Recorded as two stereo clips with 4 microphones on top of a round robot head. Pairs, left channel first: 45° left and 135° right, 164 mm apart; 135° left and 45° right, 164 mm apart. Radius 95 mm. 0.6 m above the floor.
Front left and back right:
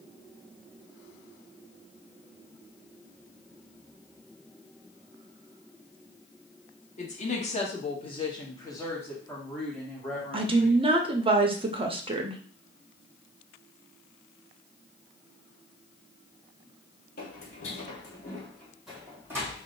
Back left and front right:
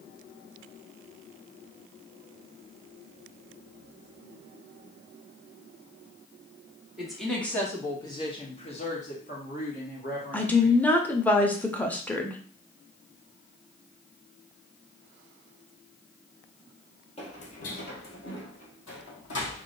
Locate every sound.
7.0 s a woman speaking: 40° left, 1.3 m; by 10.8 s 140° left, 2 m
10.3 s a woman speaking: 150° right, 0.7 m
17.2 s footsteps: 75° left, 1.2 m; by 19.7 s 155° left, 1.9 m